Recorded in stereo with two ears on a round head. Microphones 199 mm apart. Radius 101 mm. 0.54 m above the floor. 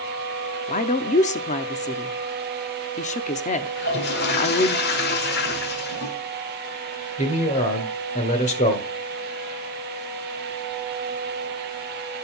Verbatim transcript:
Why don't you supply the city?" He shook his head. "I would." "Give me your arm and let us go."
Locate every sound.
0.7 s a woman speaking: 35° left (ahead or behind), 0.7 m
3.8 s a toilet flushing: 45° left (ahead or behind), 1.3 m
7.2 s a man speaking: 30° left (ahead or behind), 1.7 m